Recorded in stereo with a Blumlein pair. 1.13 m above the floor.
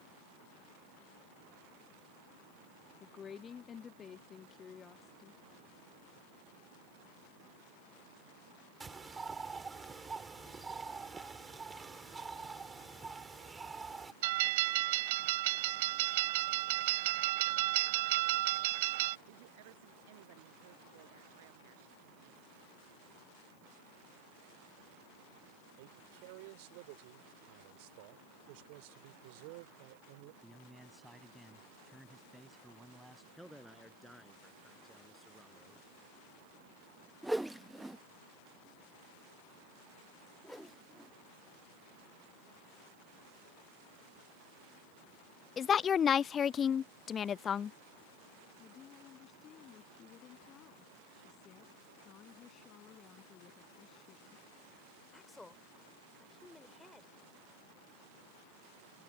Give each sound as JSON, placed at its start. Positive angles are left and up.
{"t": 3.0, "sound": "a woman speaking", "azimuth_deg": 25}
{"t": 8.8, "sound": "a bird", "azimuth_deg": -10}
{"t": 14.2, "sound": "a bell", "azimuth_deg": -50}
{"t": 19.3, "sound": "a woman speaking", "azimuth_deg": -55}
{"t": 25.8, "sound": "a man speaking", "azimuth_deg": -45}
{"t": 30.4, "sound": "a man speaking", "azimuth_deg": 0}
{"t": 33.4, "sound": "a man speaking", "azimuth_deg": 5}
{"t": 37.2, "sound": "a whoosh", "azimuth_deg": 0}
{"t": 40.4, "sound": "a whoosh", "azimuth_deg": 5}
{"t": 45.6, "sound": "a woman speaking", "azimuth_deg": 25}
{"t": 48.6, "sound": "a woman speaking", "azimuth_deg": 30}
{"t": 55.1, "sound": "a woman speaking", "azimuth_deg": 10}